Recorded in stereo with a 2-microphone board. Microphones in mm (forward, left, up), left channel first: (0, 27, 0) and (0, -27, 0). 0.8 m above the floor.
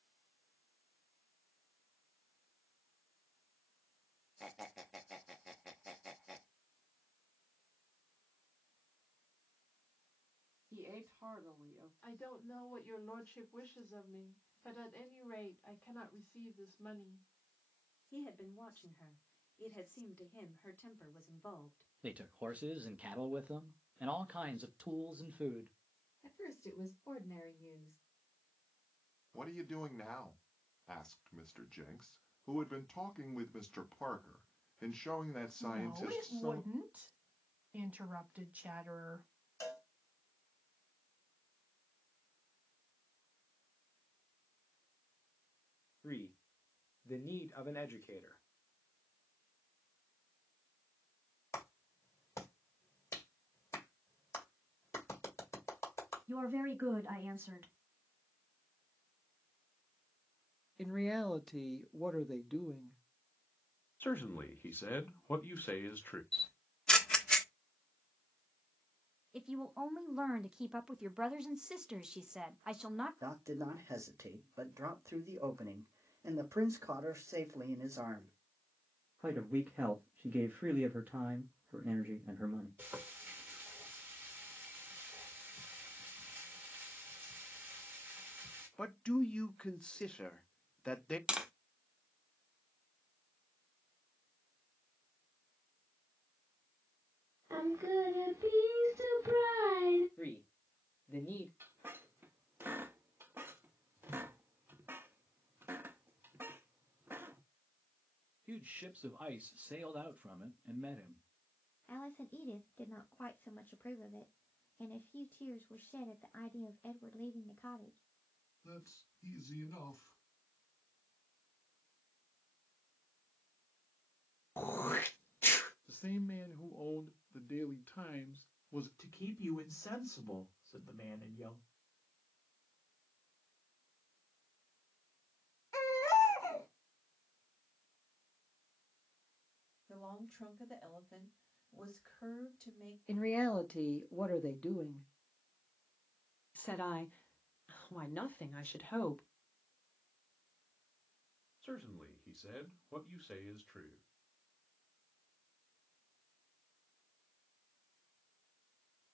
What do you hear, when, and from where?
4.4 s a squeak: 5° right (ahead or behind), 0.7 m
10.7 s a woman speaking: 50° right (ahead or behind), 1.1 m
12.0 s a woman speaking: 35° left (ahead or behind), 1.5 m
18.1 s a woman speaking: 40° left (ahead or behind), 1.5 m
22.0 s a man speaking: 25° right (ahead or behind), 0.7 m
26.2 s a woman speaking: 70° left (ahead or behind), 2.5 m
29.3 s a man speaking: 10° left (ahead or behind), 0.8 m
35.6 s a woman speaking: 30° right (ahead or behind), 1.1 m
39.6 s a cowbell: 70° left (ahead or behind), 2.5 m
46.0 s a man speaking: 55° left (ahead or behind), 0.7 m
51.5 s a clap: 60° left (ahead or behind), 2 m
56.3 s a woman speaking: 40° right (ahead or behind), 1.3 m
60.8 s a man speaking: centre (ahead or behind), 0.6 m
64.0 s a man speaking: 40° left (ahead or behind), 0.7 m
66.3 s a camera shutter: 15° left (ahead or behind), 0.7 m
69.3 s a woman speaking: 10° right (ahead or behind), 0.7 m
73.2 s a man speaking: 65° right (ahead or behind), 1.0 m
79.2 s a man speaking: 30° right (ahead or behind), 0.9 m
82.8 s frying: 35° right (ahead or behind), 2.0 m
88.8 s a man speaking: 20° left (ahead or behind), 0.7 m
91.3 s tapping: 15° right (ahead or behind), 0.5 m
97.5 s singing: 65° right (ahead or behind), 0.8 m
100.2 s a man speaking: 40° left (ahead or behind), 1.2 m
101.6 s a squeak: 40° right (ahead or behind), 0.5 m
108.5 s a man speaking: 25° right (ahead or behind), 0.9 m
111.9 s a woman speaking: 35° left (ahead or behind), 0.7 m
118.6 s a man speaking: 75° left (ahead or behind), 3 m
124.6 s throat clearing: 45° left (ahead or behind), 0.7 m
125.9 s a man speaking: 35° left (ahead or behind), 0.7 m
129.0 s a man speaking: 70° left (ahead or behind), 2 m
135.7 s a baby crying: 85° left, 1.4 m
139.9 s a woman speaking: 15° left (ahead or behind), 1.9 m
143.1 s a man speaking: 25° left (ahead or behind), 0.8 m
146.6 s a woman speaking: 30° left (ahead or behind), 0.8 m
151.6 s a man speaking: 5° left (ahead or behind), 1.0 m